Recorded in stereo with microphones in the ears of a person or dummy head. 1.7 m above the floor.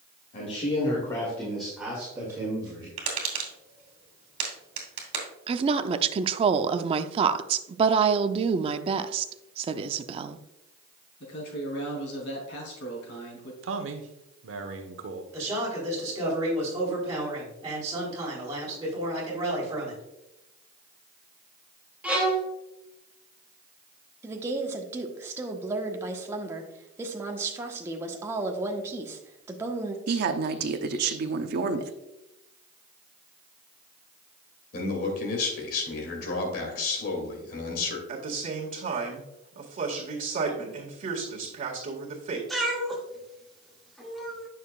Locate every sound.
0.3 s a man speaking: 45° left (ahead or behind), 2 m; by 2.9 s 30° right (ahead or behind), 3 m
3.0 s tapping: 40° right (ahead or behind), 2.5 m
5.5 s a woman speaking: 35° right (ahead or behind), 0.5 m
11.2 s a man speaking: 70° left (ahead or behind), 3.5 m
13.6 s a man speaking: 75° right (ahead or behind), 1.1 m
15.3 s a man speaking: 20° right (ahead or behind), 4 m
22.0 s a violin: 5° right (ahead or behind), 1.5 m
24.2 s a woman speaking: 20° right (ahead or behind), 1.1 m
30.1 s a woman speaking: 55° right (ahead or behind), 0.8 m
34.7 s a man speaking: 60° left (ahead or behind), 2.5 m
38.1 s a man speaking: 45° right (ahead or behind), 1.9 m
42.5 s a cat meowing: centre (ahead or behind), 1.8 m